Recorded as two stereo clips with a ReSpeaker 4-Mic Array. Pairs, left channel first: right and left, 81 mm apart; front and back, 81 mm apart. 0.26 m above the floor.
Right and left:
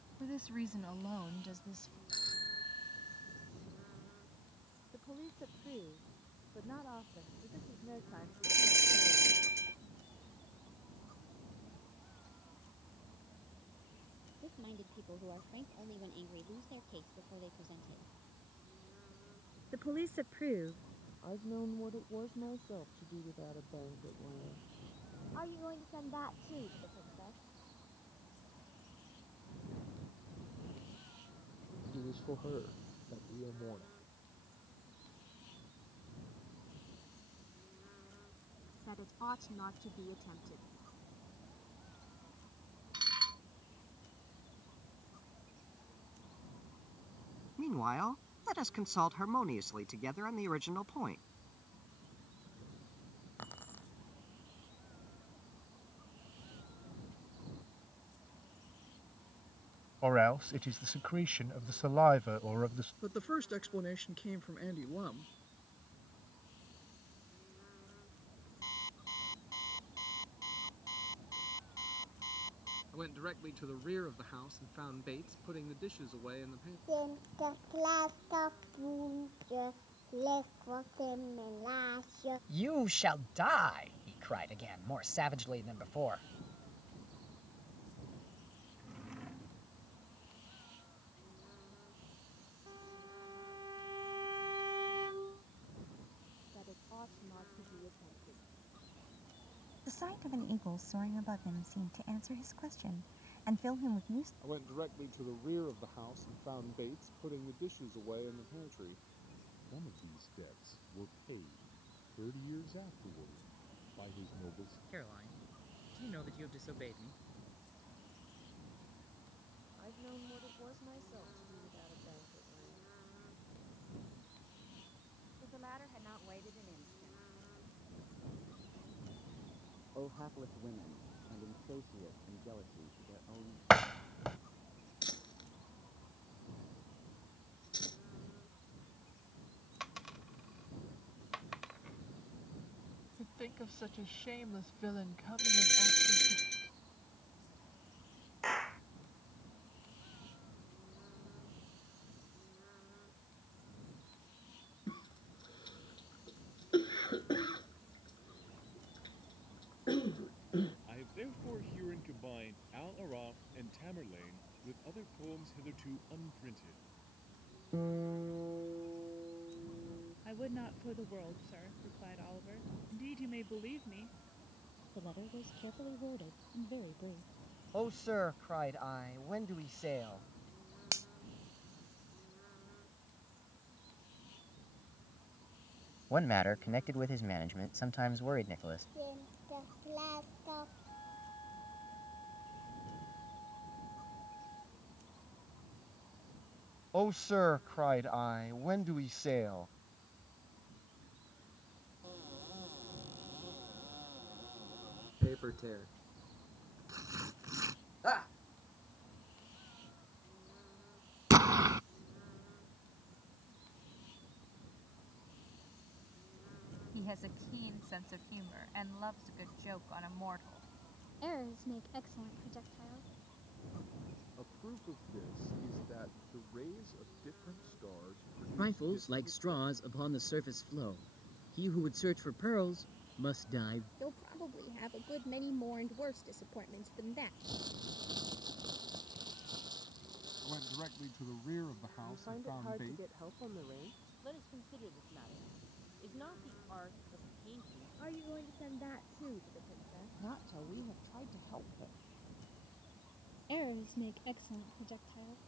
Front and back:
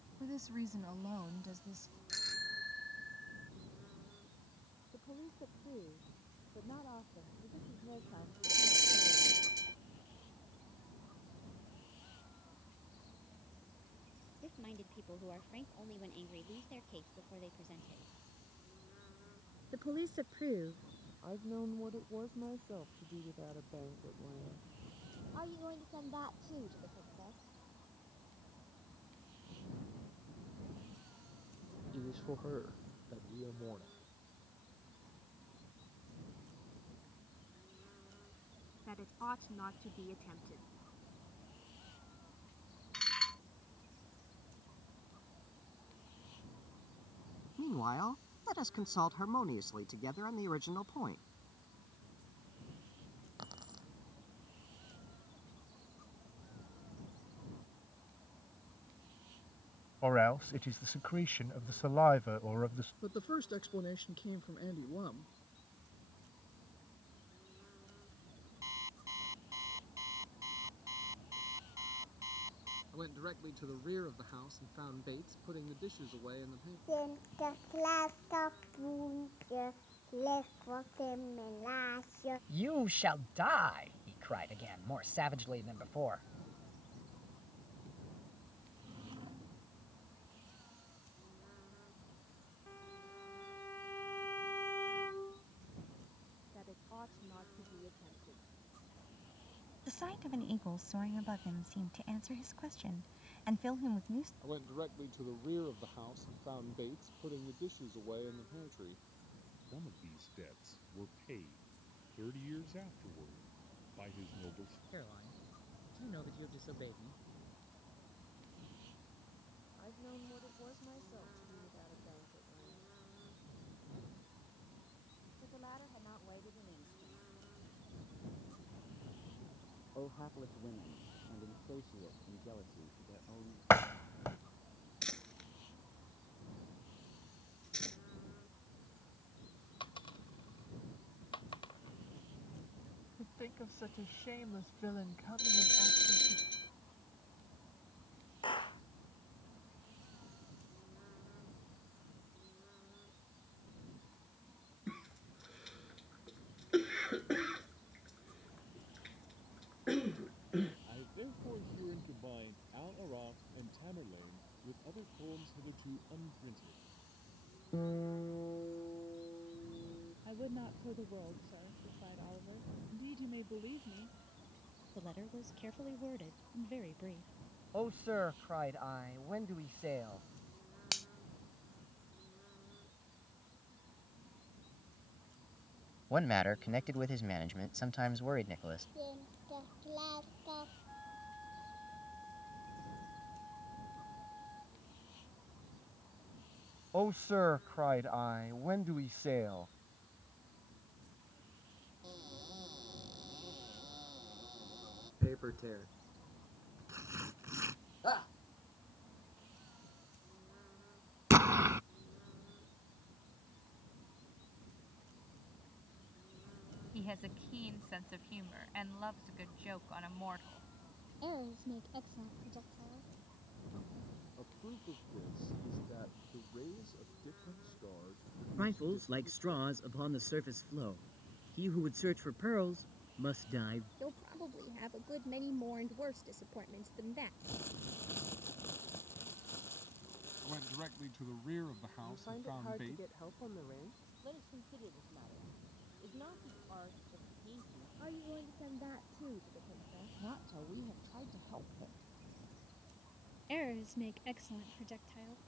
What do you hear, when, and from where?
0.2 s a woman speaking: 155° left; by 2.0 s 160° right
2.1 s a bicycle bell: 90° right
4.9 s a woman speaking: straight ahead
8.4 s a bell: 145° left
14.4 s a woman speaking: 75° left
19.7 s a woman speaking: 150° left
21.2 s a woman speaking: 115° right
25.3 s a woman speaking: 150° right
31.9 s a man speaking: 95° right
38.9 s a woman speaking: 70° right
42.9 s dishes clattering: 80° left
47.6 s a man speaking: 5° left
53.4 s keys jangling: 155° right
60.0 s a man speaking: 35° left
63.0 s a woman speaking: 5° right
68.6 s an alarm clock: 130° right
72.9 s a man speaking: 165° left
76.9 s singing: 60° left
82.5 s a man speaking: 155° left
88.7 s a drawer: 170° left
92.7 s a violin: 60° left
96.5 s a woman speaking: 85° right
99.9 s a woman speaking: 105° left
104.4 s a man speaking: 140° left
109.7 s a man speaking: 95° right
114.9 s a man speaking: 5° right
119.8 s a woman speaking: 40° left
125.4 s a woman speaking: 20° left
129.9 s a man speaking: 40° left
133.7 s a door slam: 15° right
135.0 s crumpling: 80° right
139.8 s a dropped coin: 5° left
143.2 s a woman speaking: 15° right
145.4 s a bell: 5° right
148.4 s a clap: 5° right
154.9 s a cough: 95° right
160.9 s a man speaking: 175° left
167.7 s a guitar: 40° left
170.2 s a woman speaking: 175° right
174.9 s a woman speaking: 90° right
177.7 s a man speaking: 175° right
180.9 s a finger snap: 90° left
186.1 s a man speaking: 75° right
188.9 s singing: 145° left
190.9 s a flute: 100° right
196.9 s a man speaking: 170° left
202.0 s a cupboard door: 150° left
205.2 s tearing paper: 130° left
208.0 s a shout: 15° right
211.3 s an explosion: 130° left
216.9 s a woman speaking: 110° left
221.2 s a woman speaking: 170° right
224.4 s a man speaking: 15° right
228.6 s a man speaking: 125° right
234.0 s a woman speaking: 135° right
237.4 s crumpling: 60° left
240.4 s a man speaking: 95° right
242.0 s a woman speaking: 50° left
244.2 s a man speaking: 175° right
248.0 s a woman speaking: 145° right
250.2 s a woman speaking: 140° right
253.5 s a woman speaking: 90° right